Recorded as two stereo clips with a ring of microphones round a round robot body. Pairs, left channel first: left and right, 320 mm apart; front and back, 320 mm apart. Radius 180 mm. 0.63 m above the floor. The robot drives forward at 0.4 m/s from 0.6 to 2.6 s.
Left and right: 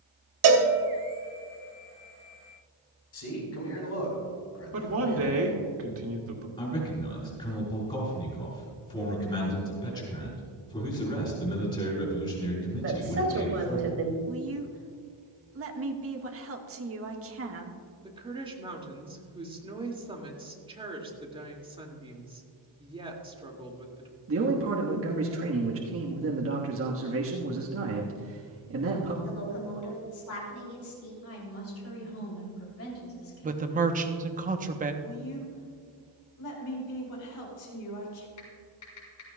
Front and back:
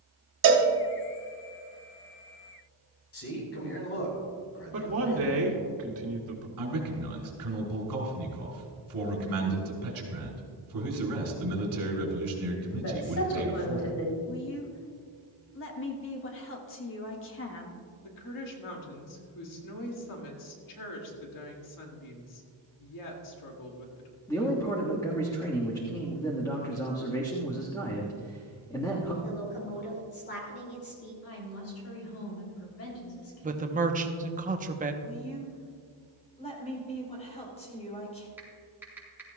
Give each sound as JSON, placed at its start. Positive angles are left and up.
{"t": 0.4, "sound": "a cowbell", "azimuth_deg": -130, "distance_m": 1.4}
{"t": 3.1, "sound": "a man speaking", "azimuth_deg": 50, "distance_m": 4.5}
{"t": 4.7, "sound": "a man speaking", "azimuth_deg": -135, "distance_m": 2.0}
{"t": 6.6, "sound": "a man speaking", "azimuth_deg": 160, "distance_m": 3.0}
{"t": 12.8, "sound": "a woman speaking", "azimuth_deg": -45, "distance_m": 4.0}
{"t": 14.3, "sound": "a woman speaking", "azimuth_deg": -50, "distance_m": 1.6}
{"t": 18.0, "sound": "a woman speaking", "azimuth_deg": -15, "distance_m": 2.0}
{"t": 24.3, "sound": "a man speaking", "azimuth_deg": -75, "distance_m": 1.3}
{"t": 29.2, "sound": "a woman speaking", "azimuth_deg": 55, "distance_m": 5.0}
{"t": 31.2, "sound": "a woman speaking", "azimuth_deg": 45, "distance_m": 3.0}
{"t": 33.4, "sound": "a man speaking", "azimuth_deg": -135, "distance_m": 0.8}
{"t": 35.0, "sound": "a woman speaking", "azimuth_deg": 70, "distance_m": 4.0}
{"t": 38.4, "sound": "typing on a keyboard", "azimuth_deg": 95, "distance_m": 4.5}